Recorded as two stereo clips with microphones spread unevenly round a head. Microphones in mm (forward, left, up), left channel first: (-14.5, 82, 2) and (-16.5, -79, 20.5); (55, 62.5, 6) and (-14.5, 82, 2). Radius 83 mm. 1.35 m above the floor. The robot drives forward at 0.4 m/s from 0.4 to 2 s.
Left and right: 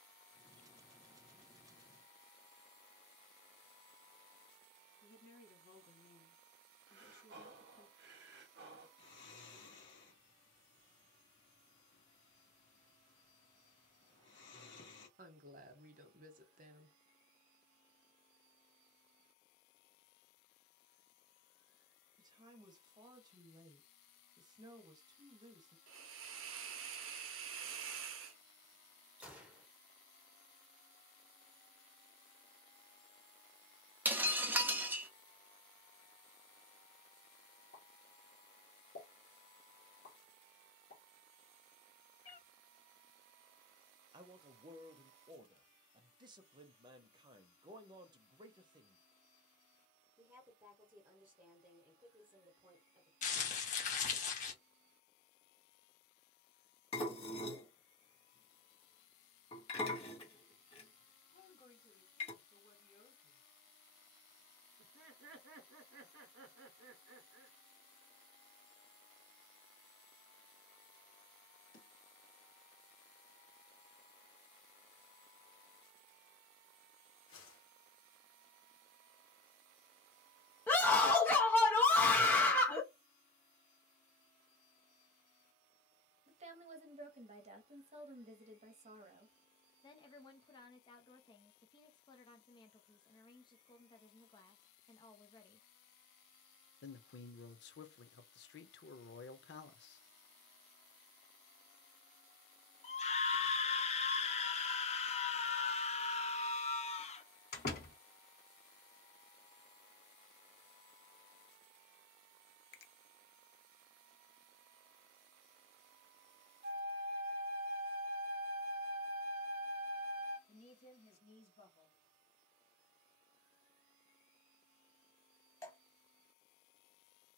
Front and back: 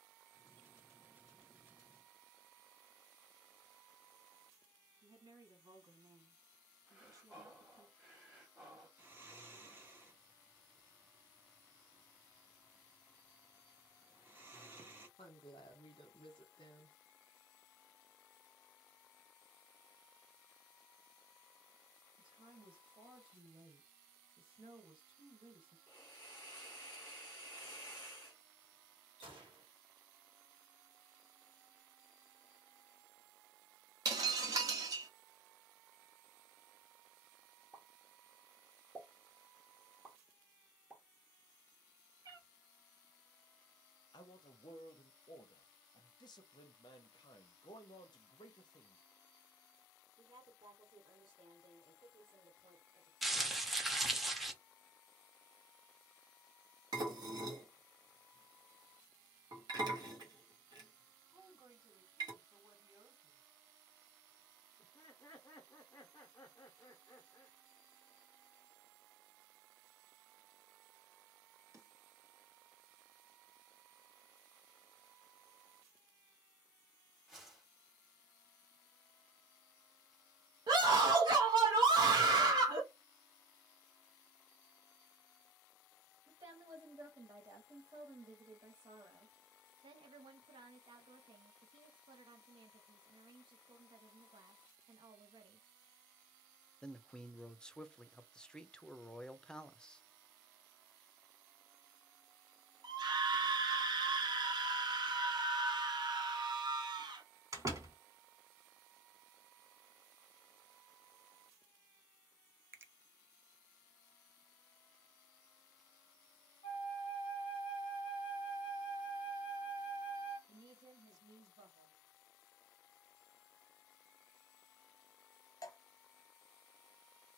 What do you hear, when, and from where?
5.0 s a woman speaking: 125° left, 2.0 m
6.9 s breathing: 115° right, 0.8 m
9.0 s snoring: 105° left, 1.3 m
15.2 s a woman speaking: 45° right, 0.7 m
22.2 s a woman speaking: 155° right, 1.3 m
25.9 s a hiss: 90° right, 0.6 m
29.2 s a gunshot: 170° right, 1.1 m
34.0 s breaking glass: 160° right, 0.6 m
37.7 s a pop: 90° left, 1.1 m
42.2 s a cat meowing: 135° left, 1.5 m
44.1 s a man speaking: 30° right, 0.5 m
50.2 s a woman speaking: 165° right, 1.2 m
53.2 s crumpling: 75° left, 0.8 m
56.9 s dishes clattering: 145° left, 1.1 m
61.3 s a woman speaking: 125° left, 1.9 m
64.8 s laughter: 90° right, 0.6 m
71.7 s a snare drum: 120° left, 1.3 m
77.3 s a whoosh: 75° left, 1.5 m
80.7 s a scream: 165° left, 0.8 m
86.3 s a woman speaking: 140° right, 1.0 m
89.8 s a woman speaking: 155° left, 0.7 m
96.8 s a man speaking: 60° left, 0.7 m
102.8 s a scream: 140° left, 0.9 m
107.5 s a door slam: 125° left, 1.9 m
112.7 s a finger snap: 110° left, 0.6 m
116.6 s a flute: 50° right, 0.8 m
120.5 s a woman speaking: 135° left, 1.5 m
125.6 s dripping: 15° left, 0.7 m